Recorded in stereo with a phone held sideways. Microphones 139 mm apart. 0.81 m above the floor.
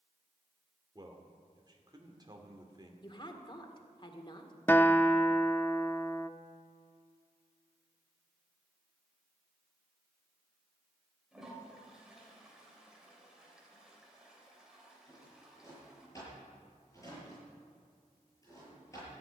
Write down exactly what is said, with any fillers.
Well, if she couldn't tell him the thing. You had thought, had you not?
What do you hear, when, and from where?
0.9 s a man speaking: 30° right (ahead or behind), 2.5 m
3.0 s a woman speaking: 35° left (ahead or behind), 2.0 m
4.7 s a guitar: 15° left (ahead or behind), 0.7 m
11.3 s a toilet flushing: 5° right (ahead or behind), 3.5 m
15.1 s a drawer: 25° left (ahead or behind), 8 m